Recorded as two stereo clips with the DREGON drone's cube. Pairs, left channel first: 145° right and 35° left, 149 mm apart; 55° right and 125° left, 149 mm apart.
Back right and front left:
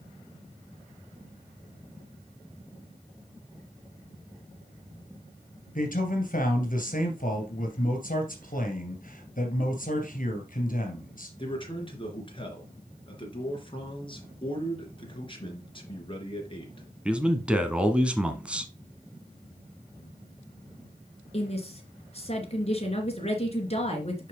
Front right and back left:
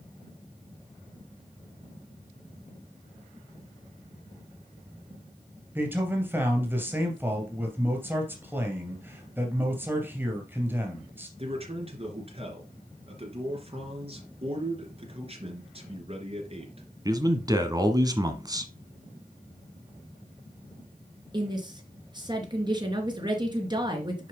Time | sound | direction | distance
5.8 | a man speaking | 160° right | 2.5 m
11.4 | a man speaking | 165° left | 3 m
17.1 | a man speaking | 110° left | 1.4 m
21.3 | a woman speaking | straight behind | 2.5 m